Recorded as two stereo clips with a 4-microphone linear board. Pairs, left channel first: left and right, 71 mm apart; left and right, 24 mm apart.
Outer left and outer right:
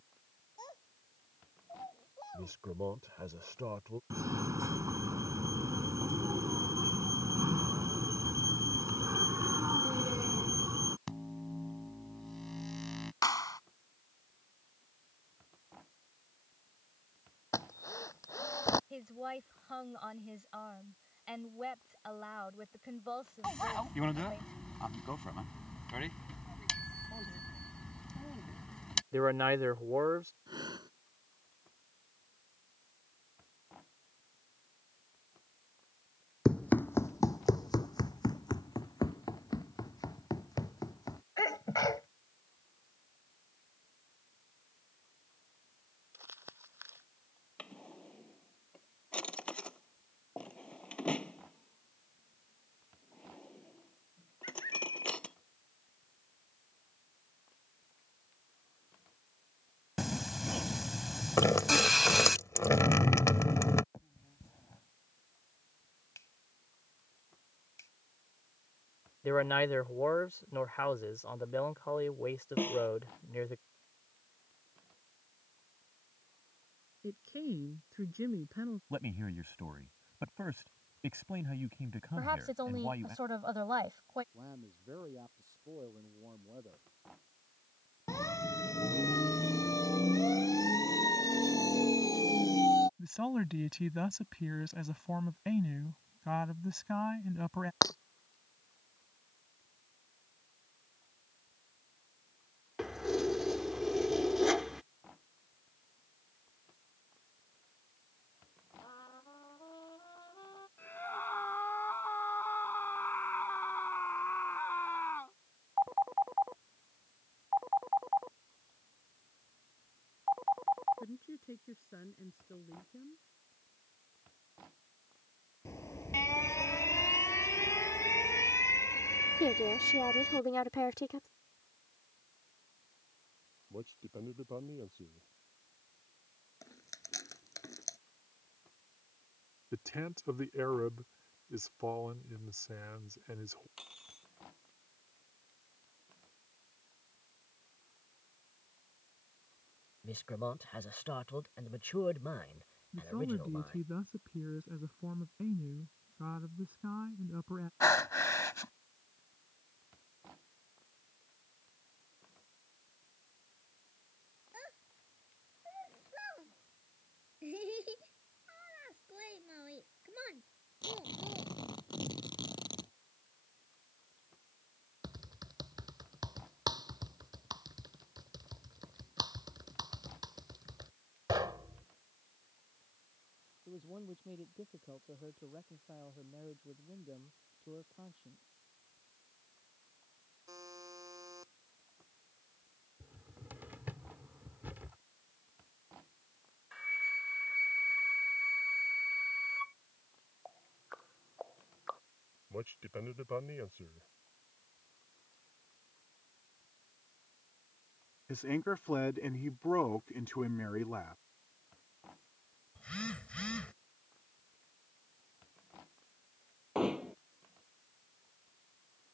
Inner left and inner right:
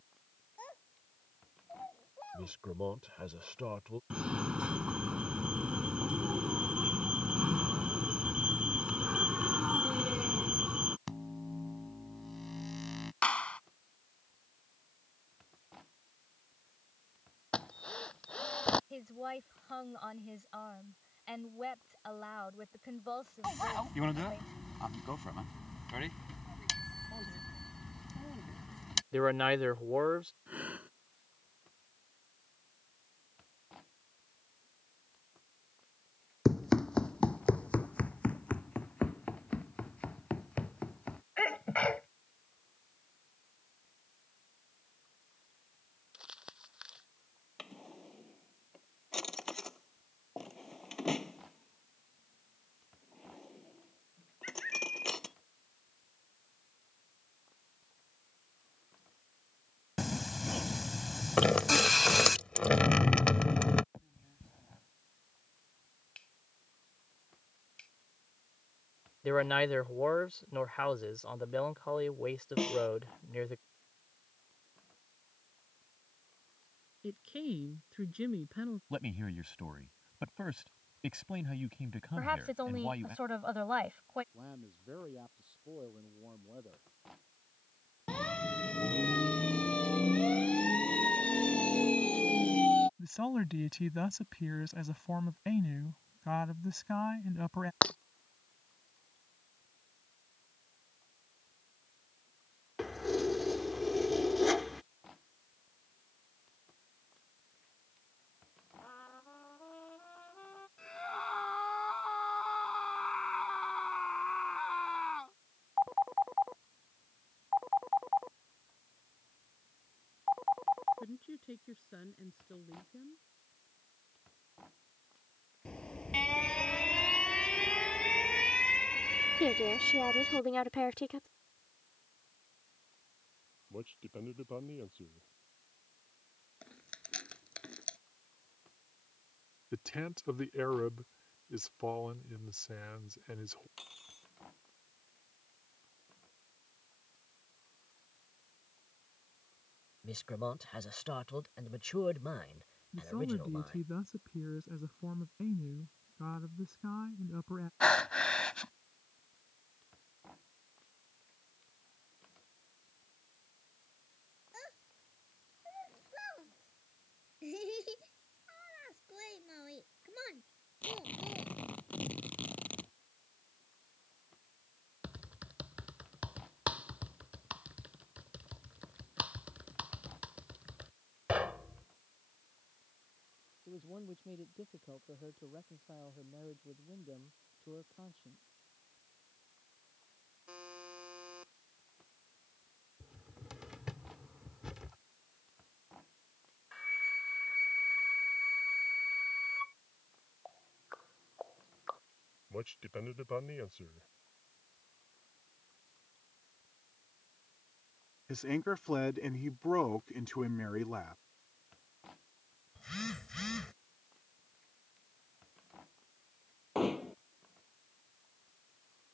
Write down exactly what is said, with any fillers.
Miss Grammont has a startled... His wife hung on his arm and wept aloud with the convulsive... Oh, wow. You want to do it? Um, go for it, man. Ready? There are neither wharves... There are neither wharves nor houses on the melancholy waste of road near the... It came through Jimmy Pendleton. Let me hear your story. But first, explain how you came to come Perhaps here. Perhaps it's only why you a sort of other life. Quite. Lamb is very apt to spoil in warm weather. The solar deity thus appears as a form of Anu, god of the sky and upper air. Couldn't you take your son and still leave him? Here, dear, she added, holding out a pair of teacups. Much depended upon the answer. The tent of the Arab is fallen in the sands and is... Miss Grammont has a startled and matured mind, the an original mind. The solar deity thus appears as a form of Anu, god of the sky and upper air. Oh, that's great, Molly. Come on. It was one which made it difficult for her to reconcile her marriage with Wyndham to her conscience. Much depended upon the answer. His anger fled, and he broke into a merry laugh.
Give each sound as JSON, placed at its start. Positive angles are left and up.
{"t": 0.6, "sound": "a child speaking", "side_deg": 75}
{"t": 2.3, "sound": "a man speaking", "side_deg": -55}
{"t": 4.1, "sound": "a fire alarm", "side_deg": -45}
{"t": 11.1, "sound": "a microwave", "side_deg": 5}
{"t": 13.2, "sound": "a clap", "side_deg": 60}
{"t": 17.5, "sound": "a drill", "side_deg": 45}
{"t": 18.9, "sound": "a woman speaking", "side_deg": -10}
{"t": 23.4, "sound": "a bicycle bell", "side_deg": 10}
{"t": 29.1, "sound": "a man speaking", "side_deg": -45}
{"t": 30.5, "sound": "breathing", "side_deg": -80}
{"t": 36.5, "sound": "running footsteps", "side_deg": 15}
{"t": 41.4, "sound": "a sneeze", "side_deg": 65}
{"t": 46.1, "sound": "crumpling", "side_deg": -35}
{"t": 47.6, "sound": "a drawer", "side_deg": 15}
{"t": 54.4, "sound": "a bird", "side_deg": 65}
{"t": 60.0, "sound": "singing", "side_deg": -5}
{"t": 61.4, "sound": "dripping", "side_deg": 45}
{"t": 63.9, "sound": "a finger snap", "side_deg": 45}
{"t": 69.2, "sound": "a man speaking", "side_deg": 35}
{"t": 72.6, "sound": "a snare drum", "side_deg": 30}
{"t": 77.0, "sound": "a woman speaking", "side_deg": -45}
{"t": 78.9, "sound": "a man speaking", "side_deg": -35}
{"t": 82.2, "sound": "a woman speaking", "side_deg": -70}
{"t": 84.3, "sound": "a man speaking", "side_deg": -50}
{"t": 88.1, "sound": "a siren", "side_deg": 45}
{"t": 93.0, "sound": "a woman speaking", "side_deg": -5}
{"t": 97.8, "sound": "breaking glass", "side_deg": 55}
{"t": 102.8, "sound": "keys jangling", "side_deg": -5}
{"t": 108.8, "sound": "a trumpet", "side_deg": 80}
{"t": 110.8, "sound": "a scream", "side_deg": 30}
{"t": 115.8, "sound": "a phone ringing", "side_deg": -30}
{"t": 121.0, "sound": "a woman speaking", "side_deg": 40}
{"t": 125.7, "sound": "an alarm", "side_deg": 45}
{"t": 129.4, "sound": "a woman speaking", "side_deg": 45}
{"t": 133.7, "sound": "a man speaking", "side_deg": -60}
{"t": 136.6, "sound": "chewing", "side_deg": 50}
{"t": 139.7, "sound": "a man speaking", "side_deg": -40}
{"t": 143.8, "sound": "cutlery clinking", "side_deg": -5}
{"t": 150.0, "sound": "a man speaking", "side_deg": 25}
{"t": 152.9, "sound": "a woman speaking", "side_deg": -20}
{"t": 157.8, "sound": "breathing", "side_deg": 45}
{"t": 164.5, "sound": "a child speaking", "side_deg": -20}
{"t": 170.8, "sound": "tearing paper", "side_deg": 85}
{"t": 175.0, "sound": "typing on a keyboard", "side_deg": -70}
{"t": 181.3, "sound": "knocking", "side_deg": -70}
{"t": 183.7, "sound": "a man speaking", "side_deg": -10}
{"t": 190.5, "sound": "a buzzer", "side_deg": -55}
{"t": 193.0, "sound": "a cupboard door", "side_deg": -25}
{"t": 196.7, "sound": "a flute", "side_deg": -5}
{"t": 200.4, "sound": "ticking", "side_deg": 0}
{"t": 202.5, "sound": "a man speaking", "side_deg": -35}
{"t": 208.3, "sound": "a man speaking", "side_deg": 25}
{"t": 212.8, "sound": "a phone buzzing", "side_deg": 15}
{"t": 216.8, "sound": "hammering", "side_deg": -10}